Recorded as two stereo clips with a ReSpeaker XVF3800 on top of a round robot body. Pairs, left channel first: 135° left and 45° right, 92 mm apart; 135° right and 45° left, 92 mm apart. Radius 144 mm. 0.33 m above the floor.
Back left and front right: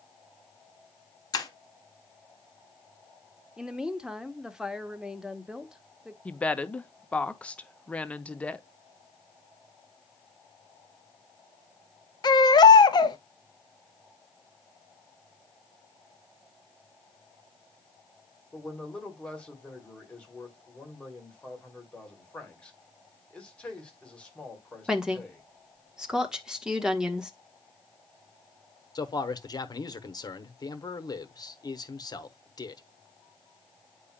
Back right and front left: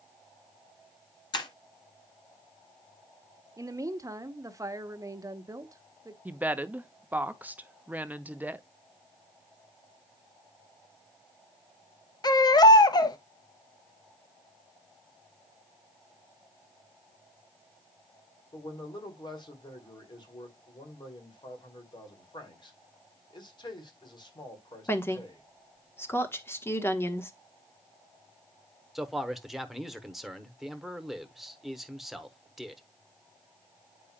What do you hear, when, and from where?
1.3 s breaking glass: 175° right, 1.6 m
3.6 s a woman speaking: 35° left, 1.1 m
6.2 s a woman speaking: 85° left, 0.9 m
12.2 s a baby crying: straight behind, 0.7 m
18.5 s a man speaking: 150° right, 2.5 m
24.9 s a woman speaking: 120° right, 1.4 m
28.9 s a man speaking: 130° left, 1.2 m